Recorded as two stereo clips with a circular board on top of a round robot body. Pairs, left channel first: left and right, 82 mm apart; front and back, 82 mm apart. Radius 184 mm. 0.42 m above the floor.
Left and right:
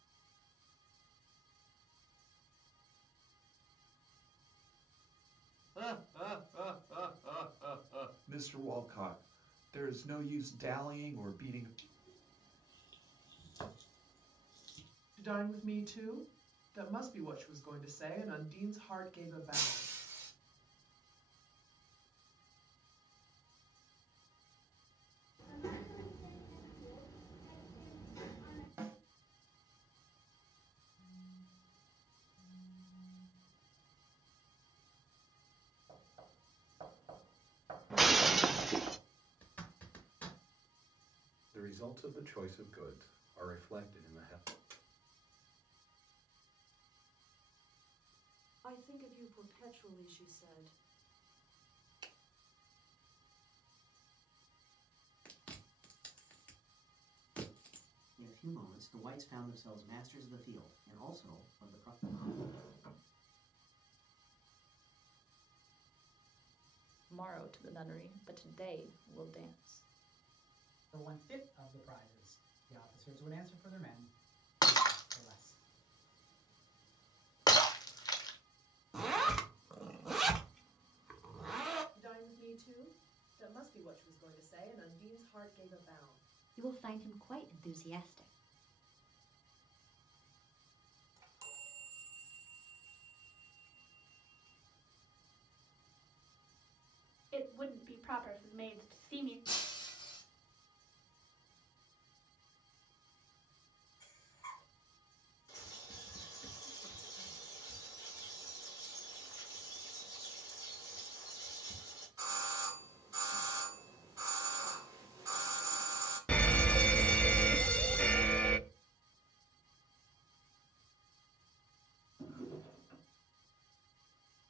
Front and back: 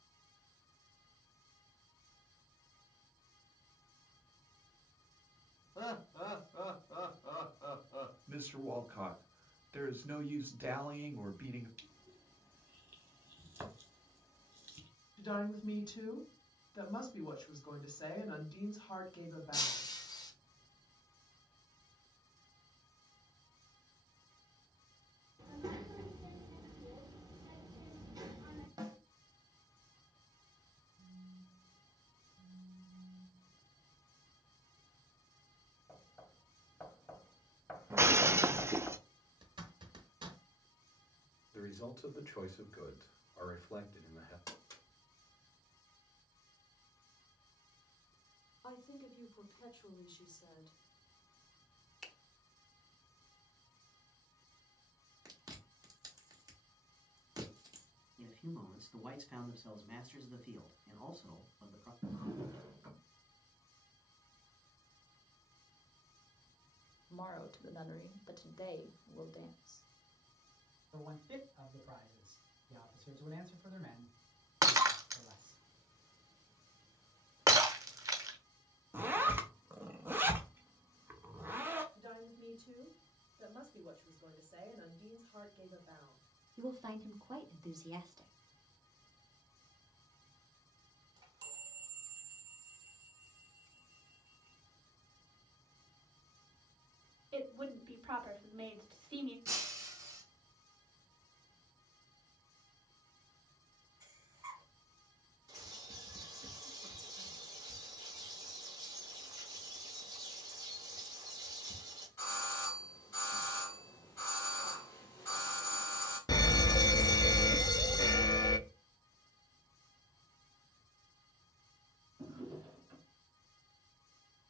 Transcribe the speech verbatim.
Mister Walcott, there is no use dallying or beating. To dine with me, too? That must be what she was going to say, and Undine's heart gave a bound. The results of the choice of goods are reflected in the heft. I think of you perpetually, she said. In a few moments, the whites found themselves masters of the field, and also of the pro- Tomorrow to the nunnery, but today we'll dance. For one-fifth of the prizes, the officers would answer for their men, for less. Dine with me, too? That must be what she was going to say, and Undine's heart gave a bound. You will find him quite enthusiastic. It wouldn't be proper for the maids to see me.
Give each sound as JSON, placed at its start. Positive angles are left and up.
{"t": 5.8, "sound": "laughter", "azimuth_deg": 5, "distance_m": 1.6}
{"t": 8.3, "sound": "a woman speaking", "azimuth_deg": -125, "distance_m": 1.5}
{"t": 11.8, "sound": "crushing", "azimuth_deg": 125, "distance_m": 1.5}
{"t": 15.2, "sound": "a woman speaking", "azimuth_deg": -15, "distance_m": 2.5}
{"t": 19.5, "sound": "breaking glass", "azimuth_deg": -35, "distance_m": 1.3}
{"t": 25.4, "sound": "a child speaking", "azimuth_deg": 140, "distance_m": 1.3}
{"t": 28.8, "sound": "a snare drum", "azimuth_deg": -150, "distance_m": 1.3}
{"t": 31.0, "sound": "a phone buzzing", "azimuth_deg": 145, "distance_m": 3.0}
{"t": 35.9, "sound": "knocking", "azimuth_deg": -70, "distance_m": 1.5}
{"t": 37.9, "sound": "breaking glass", "azimuth_deg": -175, "distance_m": 0.6}
{"t": 39.4, "sound": "a zipper", "azimuth_deg": 160, "distance_m": 1.2}
{"t": 41.5, "sound": "a man speaking", "azimuth_deg": -40, "distance_m": 2.0}
{"t": 44.5, "sound": "crumpling", "azimuth_deg": -40, "distance_m": 2.5}
{"t": 48.6, "sound": "a woman speaking", "azimuth_deg": -15, "distance_m": 1.6}
{"t": 52.0, "sound": "a finger snap", "azimuth_deg": -85, "distance_m": 1.1}
{"t": 55.2, "sound": "chewing", "azimuth_deg": 160, "distance_m": 1.9}
{"t": 58.2, "sound": "a man speaking", "azimuth_deg": -110, "distance_m": 1.6}
{"t": 62.0, "sound": "a drawer", "azimuth_deg": 130, "distance_m": 1.9}
{"t": 67.1, "sound": "a woman speaking", "azimuth_deg": 15, "distance_m": 1.0}
{"t": 70.9, "sound": "a man speaking", "azimuth_deg": 170, "distance_m": 3.5}
{"t": 74.6, "sound": "breaking glass", "azimuth_deg": 130, "distance_m": 1.1}
{"t": 78.9, "sound": "a zipper", "azimuth_deg": -175, "distance_m": 1.1}
{"t": 82.0, "sound": "a woman speaking", "azimuth_deg": 170, "distance_m": 2.5}
{"t": 86.6, "sound": "a woman speaking", "azimuth_deg": 165, "distance_m": 1.5}
{"t": 91.2, "sound": "a chime", "azimuth_deg": -145, "distance_m": 0.5}
{"t": 97.3, "sound": "a woman speaking", "azimuth_deg": 160, "distance_m": 2.5}
{"t": 99.5, "sound": "breaking glass", "azimuth_deg": 125, "distance_m": 0.8}
{"t": 104.0, "sound": "breathing", "azimuth_deg": 140, "distance_m": 2.5}
{"t": 105.5, "sound": "a bird", "azimuth_deg": 140, "distance_m": 2.5}
{"t": 112.2, "sound": "a doorbell", "azimuth_deg": -50, "distance_m": 2.5}
{"t": 116.3, "sound": "an alarm", "azimuth_deg": 20, "distance_m": 0.6}
{"t": 122.2, "sound": "a drawer", "azimuth_deg": 145, "distance_m": 1.9}